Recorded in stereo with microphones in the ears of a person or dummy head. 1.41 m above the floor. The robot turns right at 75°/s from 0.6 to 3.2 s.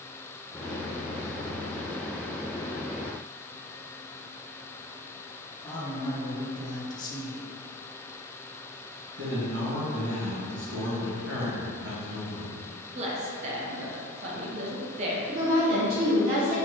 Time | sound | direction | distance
5.6 | a man speaking | 20° left (ahead or behind) | 0.9 m
9.2 | a man speaking | 75° right (ahead or behind) | 1.7 m
12.9 | a woman speaking | 40° right (ahead or behind) | 0.7 m
15.3 | a woman speaking | 60° right (ahead or behind) | 1.6 m